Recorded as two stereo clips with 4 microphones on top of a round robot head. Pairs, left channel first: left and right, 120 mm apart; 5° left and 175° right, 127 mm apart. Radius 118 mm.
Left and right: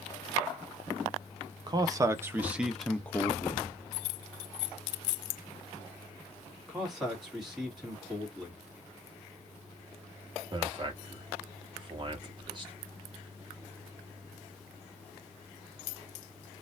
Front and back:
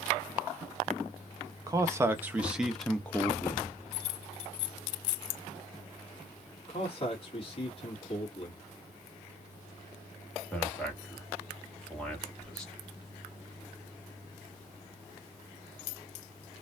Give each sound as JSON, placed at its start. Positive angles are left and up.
{"t": 1.7, "sound": "a man speaking", "azimuth_deg": -125, "distance_m": 0.9}
{"t": 6.7, "sound": "a man speaking", "azimuth_deg": 0, "distance_m": 1.7}
{"t": 10.5, "sound": "a man speaking", "azimuth_deg": -75, "distance_m": 1.4}